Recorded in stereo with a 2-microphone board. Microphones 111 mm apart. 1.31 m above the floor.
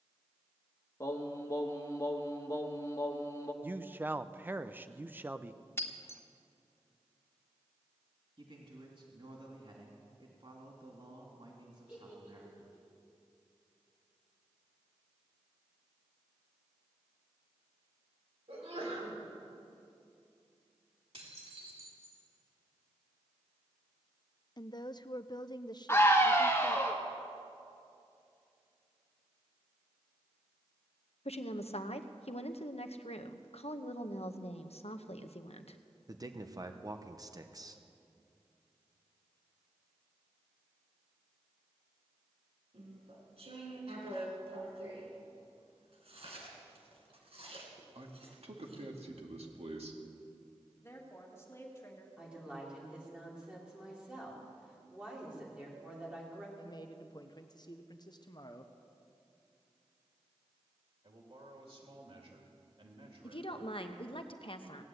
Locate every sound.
1.0 s singing: 30° left (ahead or behind), 1.2 m
3.6 s a man speaking: 20° right (ahead or behind), 0.6 m
5.8 s breaking glass: 25° left (ahead or behind), 0.9 m
8.4 s a man speaking: 50° right (ahead or behind), 2.5 m
11.9 s a giggle: 10° right (ahead or behind), 7 m
18.5 s a sneeze: 80° right, 5 m
21.1 s dishes clattering: 70° right (ahead or behind), 3 m
24.6 s a woman speaking: 40° left (ahead or behind), 0.6 m
25.9 s a scream: 25° left (ahead or behind), 2 m
31.2 s a woman speaking: 75° left (ahead or behind), 0.8 m
36.1 s a man speaking: 35° right (ahead or behind), 0.9 m
42.7 s chewing: 70° right (ahead or behind), 3 m
48.0 s a man speaking: 70° right (ahead or behind), 2 m
50.8 s a woman speaking: 25° left (ahead or behind), 2.5 m
52.2 s a woman speaking: 10° right (ahead or behind), 3.5 m
56.6 s a man speaking: 40° left (ahead or behind), 0.8 m
61.0 s a man speaking: 60° right (ahead or behind), 2.5 m
63.2 s a woman speaking: 55° left (ahead or behind), 0.9 m